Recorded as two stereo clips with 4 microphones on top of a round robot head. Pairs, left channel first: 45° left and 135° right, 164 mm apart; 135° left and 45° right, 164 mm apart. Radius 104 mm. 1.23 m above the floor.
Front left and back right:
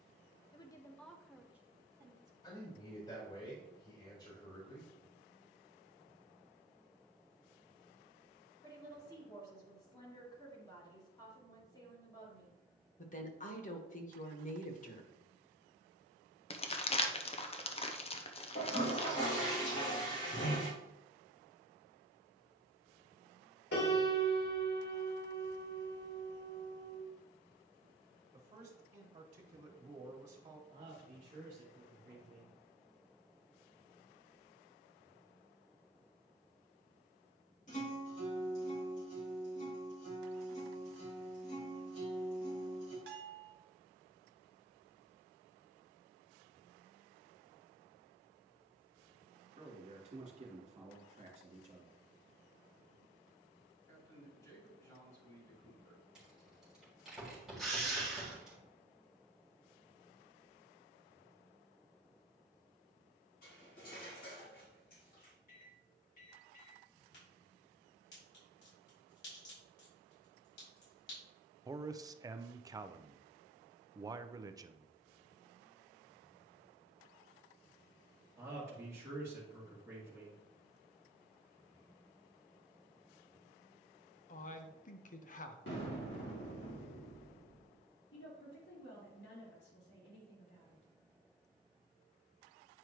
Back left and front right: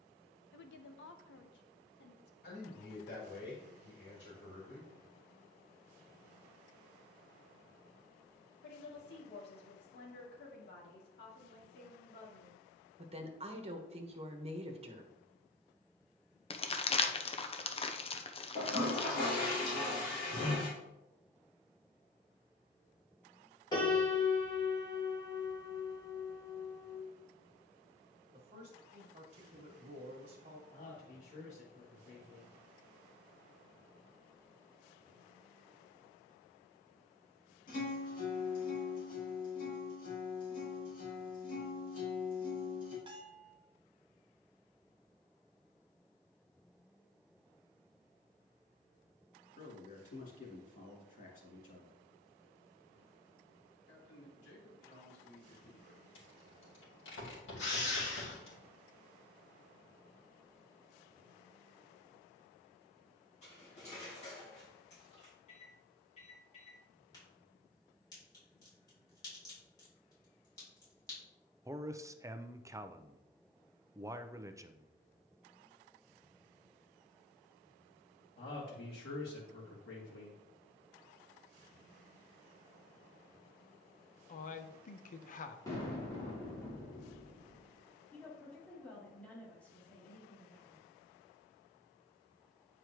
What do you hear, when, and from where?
0.5 s a woman speaking: 110° left, 0.7 m; by 2.3 s 160° left, 1.4 m
2.4 s a man speaking: 115° left, 4 m
8.6 s a woman speaking: 115° left, 2.5 m
13.0 s a woman speaking: 5° left, 1.3 m
16.5 s crumpling: 90° left, 0.8 m
18.6 s a toilet flushing: 95° left, 4 m
23.7 s a piano: 65° left, 3 m
28.3 s a man speaking: 90° right, 1.4 m
30.7 s a man speaking: straight behind, 2 m
37.7 s a guitar: 95° left, 3.5 m
43.1 s a bell: 110° right, 0.8 m
49.6 s a man speaking: 175° left, 2.5 m
53.9 s a man speaking: 120° left, 3.5 m
56.1 s a rattle: 140° left, 3 m
57.5 s a drill: 135° left, 3 m
63.4 s cutlery clinking: 80° left, 3.5 m
65.5 s a microwave: 85° left, 3 m
67.1 s a crack: 65° left, 4 m
71.7 s a man speaking: 95° right, 0.6 m
78.4 s a man speaking: 150° left, 2.5 m
84.3 s a man speaking: 90° left, 0.7 m
85.7 s an explosion: 65° left, 2.5 m
88.1 s a woman speaking: 50° left, 3 m